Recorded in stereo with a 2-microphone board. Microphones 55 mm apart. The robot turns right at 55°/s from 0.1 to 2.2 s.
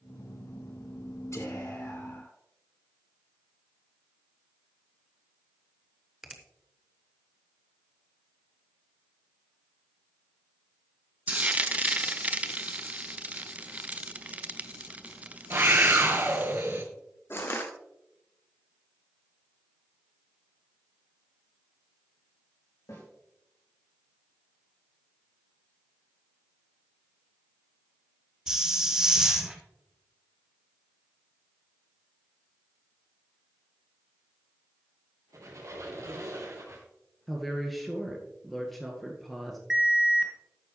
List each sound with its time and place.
1.3 s whispering: 90° left, 4 m; by 2.3 s 140° left, 4 m
6.2 s a finger snap: 5° right (ahead or behind), 1.2 m
11.3 s frying: 25° right (ahead or behind), 0.6 m
15.5 s a scream: 40° right (ahead or behind), 1.6 m
17.3 s crushing: 50° left (ahead or behind), 1.2 m
22.9 s a snare drum: 80° left, 4.5 m
28.5 s a hiss: 10° right (ahead or behind), 1.1 m
35.3 s a squeak: 70° right (ahead or behind), 1.9 m
37.3 s a woman speaking: 5° left (ahead or behind), 1.7 m
39.7 s an alarm: 10° right (ahead or behind), 2 m